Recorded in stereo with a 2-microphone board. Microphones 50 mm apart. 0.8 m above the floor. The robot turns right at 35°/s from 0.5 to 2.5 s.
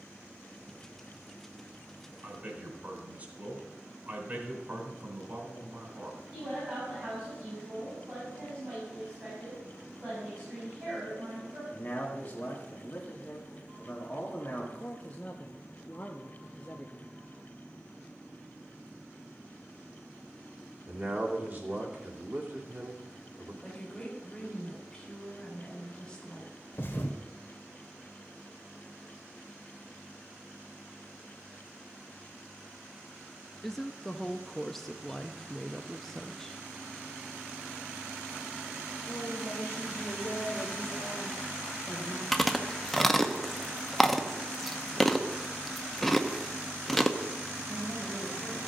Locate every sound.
2.2 s a man speaking: 30° right (ahead or behind), 3 m; by 6.2 s 35° right (ahead or behind), 3 m
6.3 s a woman speaking: 35° right (ahead or behind), 6.5 m
11.7 s a man speaking: 25° left (ahead or behind), 1.8 m
14.8 s a man speaking: 30° left (ahead or behind), 0.7 m
20.9 s a man speaking: 40° right (ahead or behind), 2 m
23.6 s a woman speaking: 15° left (ahead or behind), 3.5 m
26.7 s a thud: 50° left (ahead or behind), 1.5 m
33.6 s a woman speaking: 5° left (ahead or behind), 0.5 m
39.1 s a woman speaking: 45° left (ahead or behind), 1.6 m
42.3 s chewing: centre (ahead or behind), 0.7 m
47.7 s a woman speaking: 40° right (ahead or behind), 4 m